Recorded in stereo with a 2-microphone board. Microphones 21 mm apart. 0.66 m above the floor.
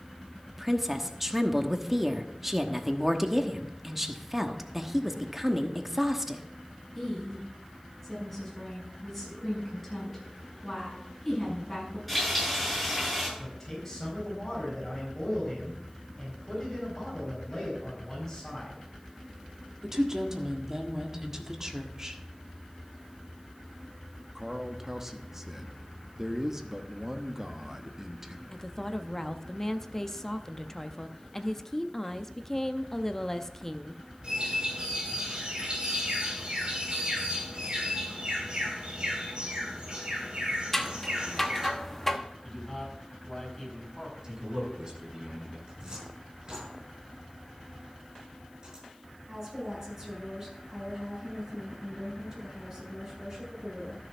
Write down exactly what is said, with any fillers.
Princess trembled with fear. She had nothing more to give him, and she felt that he was becoming exhausted. He, said Missus Green with supreme contempt. Why, he hadn't backward. But take some of the water that I have boiled in and put it in a bottle and lay it on one side. The two gentlemen then went into the church. Carl Towson said, "There is but one God in Tim." At the thought of Ralph, the man's face softened a trifle, and his keen eyes became a little less keen. You do not like Eden Park. Take a look, whispered the young man. As for that, said Sir Bors, I will have him with me and bring him to the house of most worshipful Guru.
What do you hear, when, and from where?
0.5 s a woman speaking: 10° right (ahead or behind), 1.0 m
7.0 s a woman speaking: centre (ahead or behind), 6.5 m
12.1 s frying: centre (ahead or behind), 7.5 m
13.4 s a man speaking: 5° left (ahead or behind), 4.5 m
19.8 s a woman speaking: 25° right (ahead or behind), 1.7 m
24.4 s a man speaking: 20° right (ahead or behind), 1.0 m
28.5 s a woman speaking: 20° left (ahead or behind), 0.6 m
34.2 s a bird: 45° right (ahead or behind), 4 m
40.7 s scissors: 5° left (ahead or behind), 0.9 m
42.4 s a man speaking: 10° left (ahead or behind), 5 m
44.2 s a man speaking: 35° right (ahead or behind), 5.5 m
45.7 s a cupboard door: 35° right (ahead or behind), 7 m
49.3 s a woman speaking: 25° right (ahead or behind), 7 m